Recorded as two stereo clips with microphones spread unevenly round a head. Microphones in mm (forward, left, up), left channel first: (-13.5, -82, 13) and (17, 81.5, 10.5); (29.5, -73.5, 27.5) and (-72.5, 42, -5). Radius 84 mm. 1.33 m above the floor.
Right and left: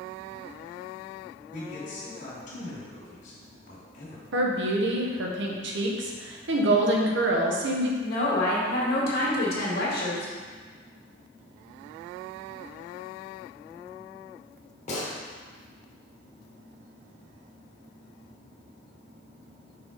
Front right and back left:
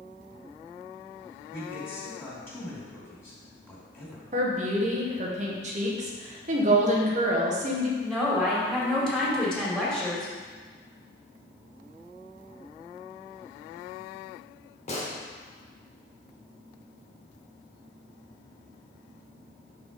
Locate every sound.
1.5 s a man speaking: 130° right, 2 m
4.3 s a woman speaking: 90° left, 1.1 m
8.0 s a woman speaking: 135° right, 2 m
14.9 s a gunshot: 60° right, 1.3 m